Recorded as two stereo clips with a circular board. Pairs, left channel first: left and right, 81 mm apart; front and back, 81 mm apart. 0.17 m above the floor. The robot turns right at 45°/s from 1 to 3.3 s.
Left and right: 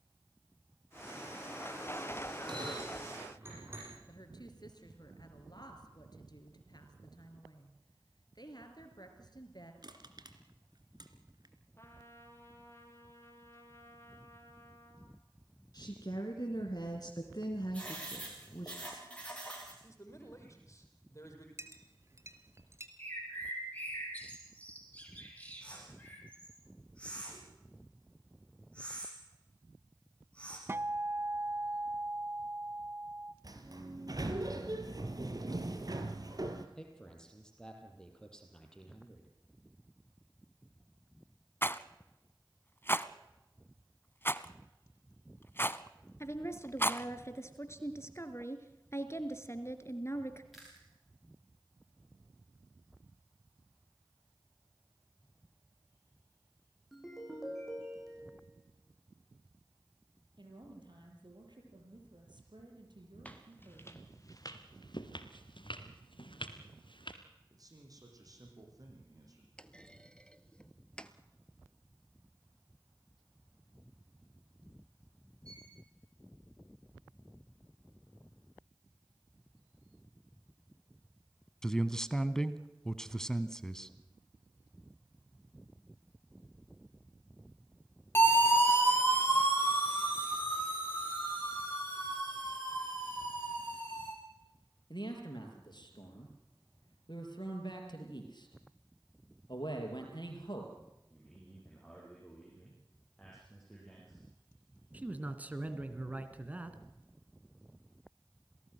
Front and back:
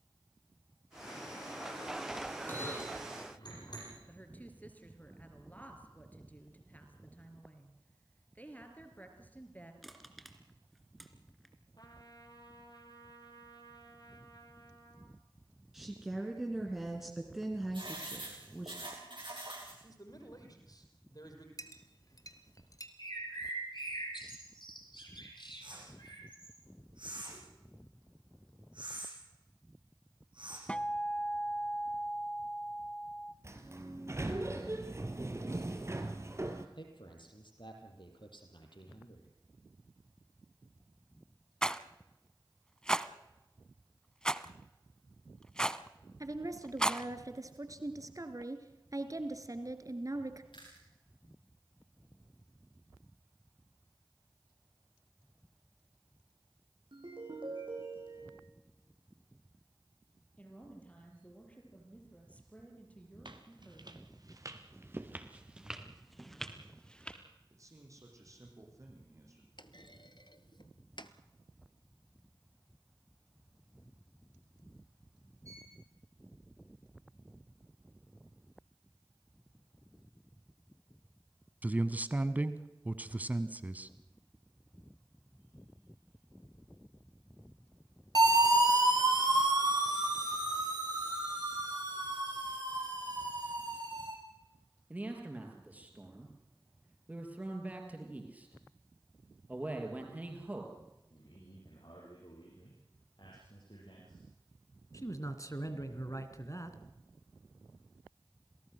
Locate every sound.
2.4 s a bell: 70° right, 8.5 m; by 4.0 s 30° right, 8.5 m
4.1 s a woman speaking: 70° left, 3.5 m
9.8 s crushing: 90° right, 2 m
11.8 s a trumpet: 30° left, 3.5 m
15.7 s a woman speaking: 95° left, 2 m
17.7 s writing: 165° left, 6.5 m
19.8 s a man speaking: 35° left, 6 m
21.6 s a clink: 40° right, 1.8 m
23.0 s a bird: 20° left, 4.5 m
25.6 s a whoosh: 165° left, 7 m
30.7 s a guitar: 65° right, 0.6 m
33.4 s a sliding door: 130° right, 2 m
36.8 s a man speaking: 10° left, 4.5 m
41.6 s a rattle: 70° left, 0.7 m
46.2 s a woman speaking: 140° left, 2 m
50.5 s chewing: straight ahead, 9 m
56.9 s a ringtone: straight behind, 7.5 m
60.4 s a woman speaking: 75° right, 5.5 m
63.2 s footsteps: 165° left, 3 m; by 67.2 s 75° left, 4 m
67.5 s a man speaking: 130° right, 6.5 m
69.6 s a clunk: 10° left, 1.0 m
75.5 s a violin: 130° right, 6 m
81.6 s a man speaking: 160° left, 1.1 m
88.2 s a siren: 150° left, 5 m; by 94.1 s 155° left, 8 m
94.9 s a man speaking: 110° left, 4.5 m
101.1 s a man speaking: 5° left, 7.5 m
104.9 s a man speaking: 25° right, 2 m